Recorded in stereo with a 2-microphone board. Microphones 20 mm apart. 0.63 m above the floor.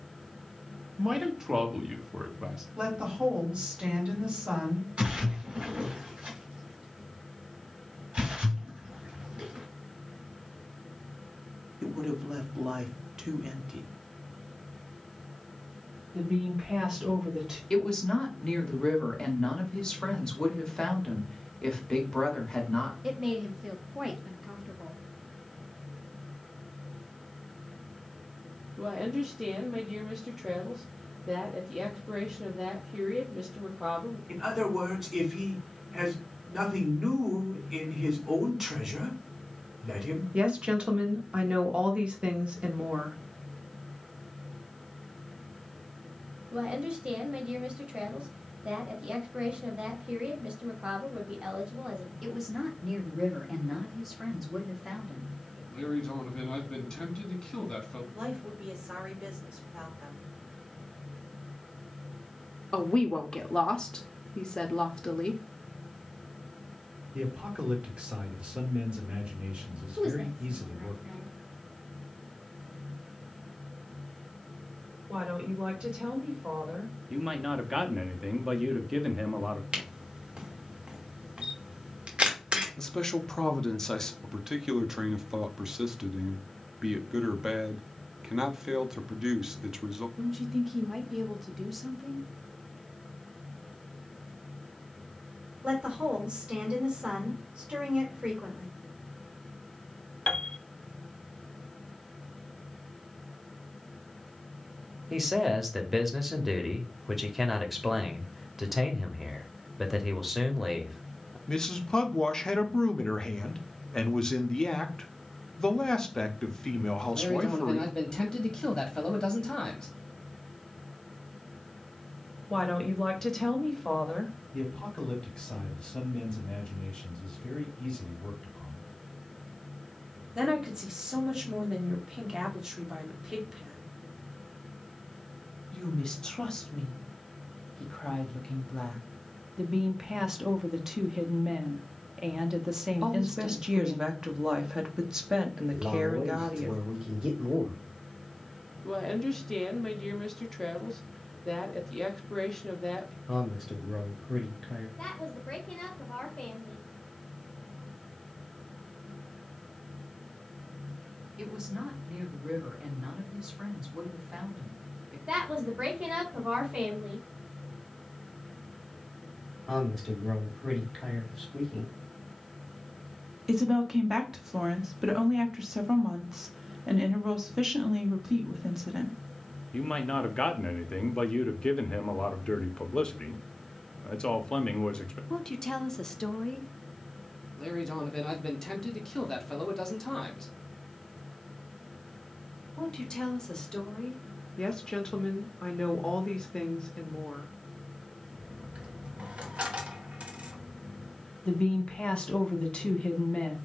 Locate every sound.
1.0 s a man speaking: 25° right (ahead or behind), 1.0 m
2.8 s a woman speaking: 50° right (ahead or behind), 2.0 m
5.0 s a splash: 65° right (ahead or behind), 2.5 m
11.8 s a man speaking: 30° right (ahead or behind), 0.9 m
16.1 s a woman speaking: 25° right (ahead or behind), 1.5 m
17.7 s a woman speaking: 30° left (ahead or behind), 1.3 m
23.0 s a woman speaking: 20° right (ahead or behind), 0.6 m
28.8 s a woman speaking: 10° right (ahead or behind), 0.8 m
34.3 s a man speaking: 20° right (ahead or behind), 2 m
40.3 s a woman speaking: 60° right (ahead or behind), 1.0 m
46.5 s a woman speaking: 60° right (ahead or behind), 1.2 m
52.2 s a woman speaking: centre (ahead or behind), 1.0 m
55.7 s a man speaking: 35° left (ahead or behind), 1.5 m
58.1 s a woman speaking: 60° right (ahead or behind), 2 m
62.7 s a woman speaking: 30° left (ahead or behind), 0.6 m
67.1 s a man speaking: 65° right (ahead or behind), 1.5 m
70.0 s a woman speaking: centre (ahead or behind), 2.0 m
75.1 s a woman speaking: 50° right (ahead or behind), 1.5 m
77.1 s a man speaking: 20° right (ahead or behind), 0.6 m
79.7 s a camera shutter: 55° right (ahead or behind), 1.0 m
82.8 s a man speaking: 20° left (ahead or behind), 0.6 m
84.2 s a man speaking: 25° right (ahead or behind), 0.5 m
90.2 s a woman speaking: 10° right (ahead or behind), 0.8 m
95.6 s a woman speaking: 60° right (ahead or behind), 2 m
100.3 s a piano: 40° left (ahead or behind), 0.6 m
105.1 s a man speaking: 15° right (ahead or behind), 0.9 m
111.5 s a man speaking: 25° left (ahead or behind), 0.6 m
117.1 s a man speaking: 20° left (ahead or behind), 0.8 m
122.5 s a woman speaking: 10° left (ahead or behind), 0.8 m
124.5 s a man speaking: 35° left (ahead or behind), 1.6 m
130.3 s a woman speaking: 35° right (ahead or behind), 1.2 m
135.7 s a woman speaking: 25° left (ahead or behind), 0.9 m
139.6 s a woman speaking: 25° right (ahead or behind), 0.7 m
143.0 s a woman speaking: 35° right (ahead or behind), 0.8 m
145.7 s a man speaking: 40° right (ahead or behind), 1.9 m
148.8 s a woman speaking: 10° left (ahead or behind), 0.8 m
153.3 s a man speaking: 10° right (ahead or behind), 1.0 m
155.0 s a woman speaking: 40° left (ahead or behind), 0.9 m
161.4 s a woman speaking: 35° right (ahead or behind), 1.5 m
165.3 s a woman speaking: 65° right (ahead or behind), 1.9 m
169.7 s a man speaking: centre (ahead or behind), 1.9 m
173.5 s a woman speaking: 25° right (ahead or behind), 0.7 m
179.7 s a man speaking: 40° left (ahead or behind), 0.6 m
185.3 s a woman speaking: 20° left (ahead or behind), 0.5 m
187.6 s a man speaking: 15° left (ahead or behind), 0.8 m
192.8 s a woman speaking: 30° left (ahead or behind), 1.0 m
194.6 s a woman speaking: 25° left (ahead or behind), 0.5 m
198.3 s a dropped coin: 80° right, 1.0 m
201.4 s a woman speaking: 55° left (ahead or behind), 1.0 m